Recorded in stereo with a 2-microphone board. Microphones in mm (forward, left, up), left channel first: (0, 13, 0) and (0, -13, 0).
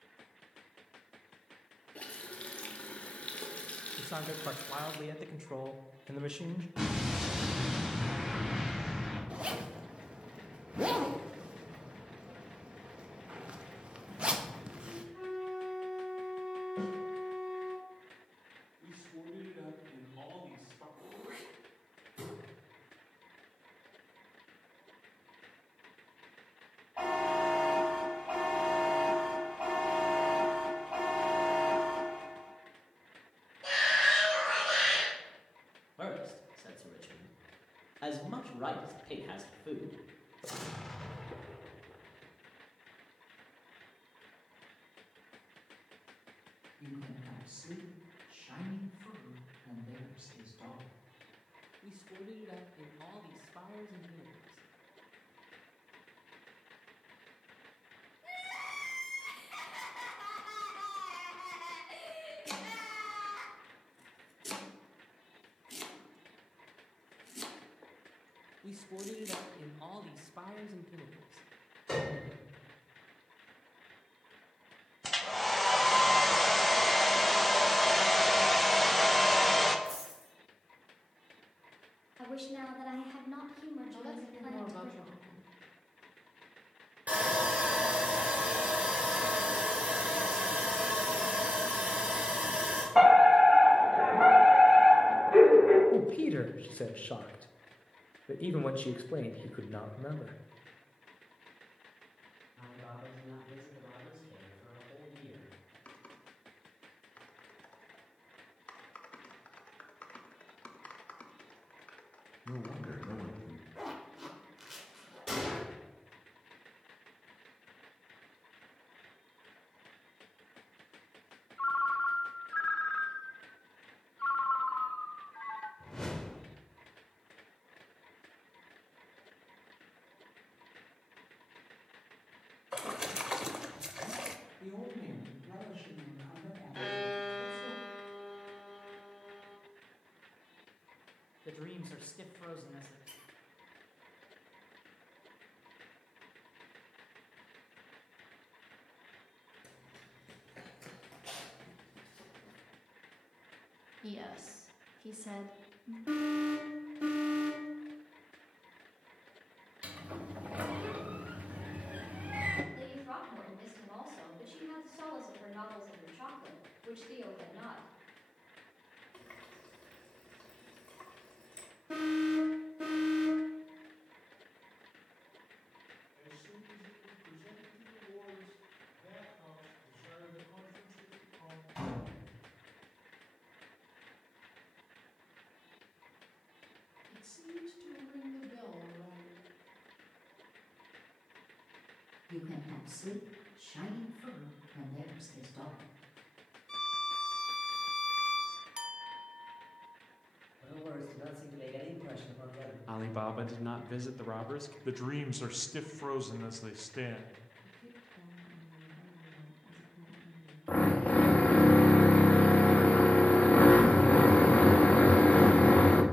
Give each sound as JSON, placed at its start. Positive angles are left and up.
{"t": 1.9, "sound": "a running tap", "side_deg": 60, "distance_m": 0.7}
{"t": 4.0, "sound": "a man speaking", "side_deg": -25, "distance_m": 0.5}
{"t": 6.8, "sound": "an explosion", "side_deg": -20, "distance_m": 1.8}
{"t": 9.3, "sound": "a zipper", "side_deg": -45, "distance_m": 0.6}
{"t": 15.1, "sound": "a flute", "side_deg": -25, "distance_m": 1.6}
{"t": 16.8, "sound": "a snare drum", "side_deg": 20, "distance_m": 2.0}
{"t": 18.8, "sound": "a man speaking", "side_deg": -80, "distance_m": 2.5}
{"t": 21.0, "sound": "throat clearing", "side_deg": -50, "distance_m": 4.0}
{"t": 27.0, "sound": "a buzzer", "side_deg": -50, "distance_m": 3.5}
{"t": 33.6, "sound": "a shout", "side_deg": 5, "distance_m": 3.0}
{"t": 36.0, "sound": "a man speaking", "side_deg": 30, "distance_m": 1.2}
{"t": 40.4, "sound": "an explosion", "side_deg": 15, "distance_m": 0.6}
{"t": 46.8, "sound": "a woman speaking", "side_deg": -60, "distance_m": 2.0}
{"t": 51.8, "sound": "a man speaking", "side_deg": -35, "distance_m": 0.7}
{"t": 58.2, "sound": "crying", "side_deg": 5, "distance_m": 1.1}
{"t": 62.5, "sound": "chopping", "side_deg": 10, "distance_m": 0.7}
{"t": 68.6, "sound": "a man speaking", "side_deg": -25, "distance_m": 0.6}
{"t": 71.9, "sound": "a piano", "side_deg": 20, "distance_m": 2.5}
{"t": 75.0, "sound": "a hair dryer", "side_deg": 0, "distance_m": 0.6}
{"t": 79.9, "sound": "a dropped coin", "side_deg": -10, "distance_m": 2.5}
{"t": 82.2, "sound": "a woman speaking", "side_deg": -15, "distance_m": 1.2}
{"t": 83.9, "sound": "a woman speaking", "side_deg": 30, "distance_m": 1.5}
{"t": 87.1, "sound": "sawing", "side_deg": -80, "distance_m": 2.0}
{"t": 93.0, "sound": "a fire alarm", "side_deg": -20, "distance_m": 3.0}
{"t": 95.9, "sound": "a man speaking", "side_deg": 65, "distance_m": 0.6}
{"t": 102.6, "sound": "a man speaking", "side_deg": -45, "distance_m": 1.7}
{"t": 105.8, "sound": "typing on a keyboard", "side_deg": 60, "distance_m": 0.6}
{"t": 112.5, "sound": "a man speaking", "side_deg": 30, "distance_m": 1.0}
{"t": 113.8, "sound": "a zipper", "side_deg": -10, "distance_m": 1.0}
{"t": 115.3, "sound": "a gunshot", "side_deg": -5, "distance_m": 2.5}
{"t": 121.6, "sound": "a ringtone", "side_deg": 60, "distance_m": 0.6}
{"t": 125.8, "sound": "a whoosh", "side_deg": 20, "distance_m": 0.6}
{"t": 132.7, "sound": "a splash", "side_deg": -25, "distance_m": 0.6}
{"t": 134.6, "sound": "a woman speaking", "side_deg": -5, "distance_m": 2.0}
{"t": 136.8, "sound": "a violin", "side_deg": 15, "distance_m": 0.8}
{"t": 141.4, "sound": "a man speaking", "side_deg": 60, "distance_m": 0.7}
{"t": 143.1, "sound": "a squeak", "side_deg": -45, "distance_m": 1.1}
{"t": 149.6, "sound": "running footsteps", "side_deg": -35, "distance_m": 1.0}
{"t": 154.0, "sound": "a woman speaking", "side_deg": -25, "distance_m": 0.9}
{"t": 156.1, "sound": "an alarm", "side_deg": -75, "distance_m": 1.3}
{"t": 159.8, "sound": "a sliding door", "side_deg": -75, "distance_m": 0.6}
{"t": 162.7, "sound": "a woman speaking", "side_deg": -30, "distance_m": 2.5}
{"t": 169.1, "sound": "a running tap", "side_deg": 55, "distance_m": 1.3}
{"t": 171.9, "sound": "an alarm", "side_deg": -40, "distance_m": 2.5}
{"t": 176.2, "sound": "a man speaking", "side_deg": 20, "distance_m": 2.5}
{"t": 181.8, "sound": "a door slam", "side_deg": -5, "distance_m": 3.5}
{"t": 187.1, "sound": "a woman speaking", "side_deg": 25, "distance_m": 2.0}
{"t": 192.3, "sound": "a woman speaking", "side_deg": -5, "distance_m": 2.5}
{"t": 196.7, "sound": "a violin", "side_deg": 20, "distance_m": 0.7}
{"t": 198.8, "sound": "a clink", "side_deg": -40, "distance_m": 0.6}
{"t": 200.6, "sound": "a man speaking", "side_deg": 0, "distance_m": 3.5}
{"t": 202.9, "sound": "a man speaking", "side_deg": 15, "distance_m": 0.6}
{"t": 204.8, "sound": "a man speaking", "side_deg": 0, "distance_m": 0.6}
{"t": 207.6, "sound": "a woman speaking", "side_deg": -5, "distance_m": 0.9}
{"t": 210.7, "sound": "a drill", "side_deg": 85, "distance_m": 0.6}